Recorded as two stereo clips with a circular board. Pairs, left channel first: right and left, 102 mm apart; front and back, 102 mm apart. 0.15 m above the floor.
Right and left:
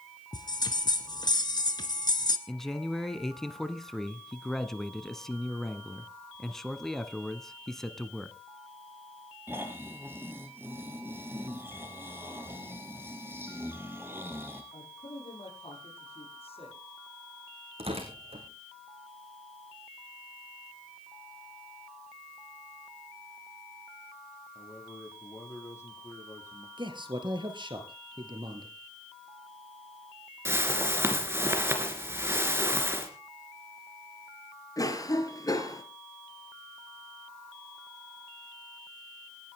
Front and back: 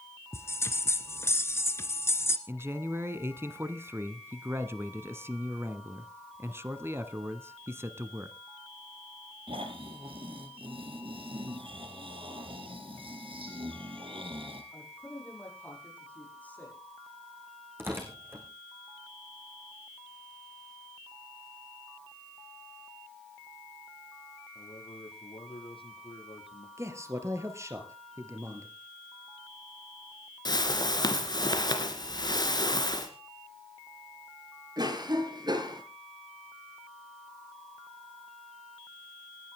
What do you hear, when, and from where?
0.3 s a bell: 60° right, 1.5 m
2.5 s a man speaking: 170° right, 1.1 m
9.5 s snoring: 155° left, 2.5 m
14.7 s a man speaking: 75° right, 7 m
17.8 s tearing paper: 110° left, 4.5 m
24.6 s a man speaking: 25° right, 6 m
26.8 s a man speaking: 120° left, 3 m
30.4 s a whoosh: 30° left, 2.5 m
34.8 s a cough: 140° right, 2.5 m